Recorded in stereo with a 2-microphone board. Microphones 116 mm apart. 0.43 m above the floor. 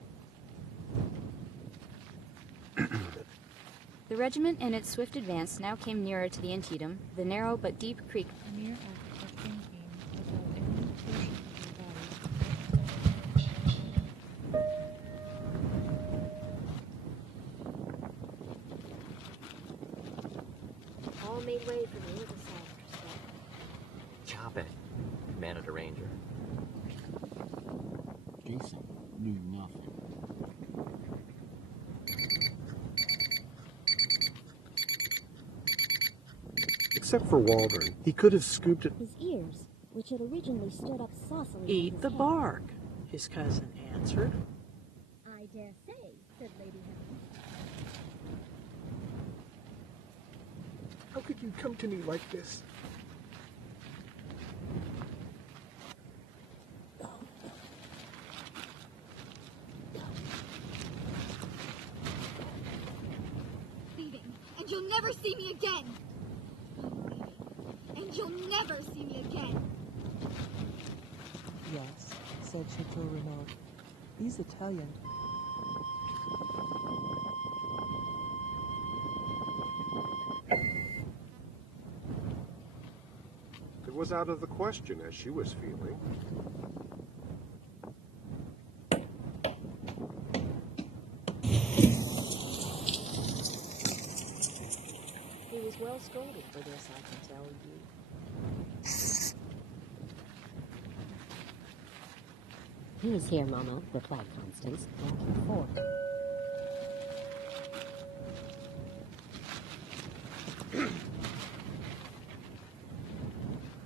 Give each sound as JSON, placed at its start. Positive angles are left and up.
{"t": 2.8, "sound": "throat clearing", "side_deg": -15}
{"t": 4.1, "sound": "a woman speaking", "side_deg": 10}
{"t": 8.5, "sound": "a woman speaking", "side_deg": -60}
{"t": 12.2, "sound": "tapping", "side_deg": -75}
{"t": 14.5, "sound": "a piano", "side_deg": -30}
{"t": 21.2, "sound": "a woman speaking", "side_deg": -10}
{"t": 24.3, "sound": "a man speaking", "side_deg": -5}
{"t": 28.5, "sound": "a man speaking", "side_deg": -70}
{"t": 32.1, "sound": "an alarm clock", "side_deg": -35}
{"t": 37.0, "sound": "a man speaking", "side_deg": 20}
{"t": 39.0, "sound": "a woman speaking", "side_deg": 70}
{"t": 41.7, "sound": "a woman speaking", "side_deg": -10}
{"t": 45.2, "sound": "a woman speaking", "side_deg": -75}
{"t": 51.1, "sound": "a man speaking", "side_deg": -15}
{"t": 57.0, "sound": "a cough", "side_deg": 45}
{"t": 64.0, "sound": "a shout", "side_deg": -50}
{"t": 71.7, "sound": "a woman speaking", "side_deg": 55}
{"t": 75.0, "sound": "a flute", "side_deg": 75}
{"t": 80.5, "sound": "a piano", "side_deg": -55}
{"t": 83.9, "sound": "a man speaking", "side_deg": -20}
{"t": 88.9, "sound": "running footsteps", "side_deg": 70}
{"t": 91.4, "sound": "running footsteps", "side_deg": -5}
{"t": 95.5, "sound": "a woman speaking", "side_deg": -25}
{"t": 98.8, "sound": "writing", "side_deg": 75}
{"t": 103.0, "sound": "a woman speaking", "side_deg": 75}
{"t": 105.8, "sound": "a clink", "side_deg": 25}
{"t": 110.7, "sound": "a cough", "side_deg": 10}